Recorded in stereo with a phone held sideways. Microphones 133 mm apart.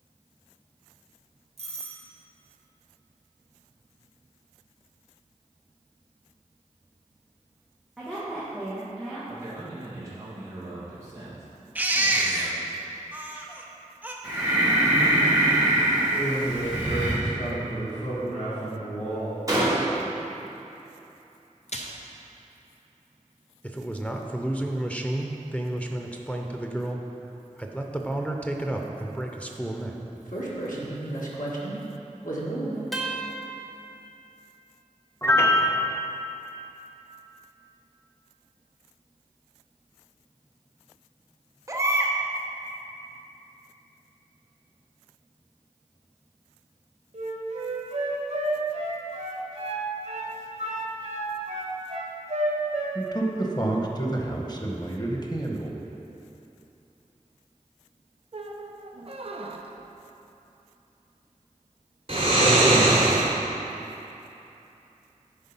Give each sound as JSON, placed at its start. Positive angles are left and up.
{"t": 1.6, "sound": "a doorbell", "side_deg": -50, "distance_m": 1.3}
{"t": 8.0, "sound": "a woman speaking", "side_deg": -5, "distance_m": 1.7}
{"t": 9.3, "sound": "a man speaking", "side_deg": -20, "distance_m": 1.8}
{"t": 11.8, "sound": "a baby crying", "side_deg": -15, "distance_m": 0.7}
{"t": 14.2, "sound": "breathing", "side_deg": -10, "distance_m": 3.0}
{"t": 16.1, "sound": "a man speaking", "side_deg": 65, "distance_m": 3.0}
{"t": 19.5, "sound": "a door slam", "side_deg": -25, "distance_m": 2.5}
{"t": 21.7, "sound": "a splash", "side_deg": 55, "distance_m": 0.6}
{"t": 23.6, "sound": "a man speaking", "side_deg": 10, "distance_m": 0.6}
{"t": 30.2, "sound": "a man speaking", "side_deg": 85, "distance_m": 1.7}
{"t": 32.9, "sound": "a guitar", "side_deg": 0, "distance_m": 1.1}
{"t": 35.2, "sound": "a piano", "side_deg": 20, "distance_m": 0.5}
{"t": 41.7, "sound": "a baby crying", "side_deg": -25, "distance_m": 0.8}
{"t": 47.1, "sound": "a flute", "side_deg": -60, "distance_m": 2.0}
{"t": 53.0, "sound": "a man speaking", "side_deg": 30, "distance_m": 0.9}
{"t": 58.3, "sound": "a squeak", "side_deg": -45, "distance_m": 0.6}
{"t": 62.1, "sound": "snoring", "side_deg": -50, "distance_m": 1.7}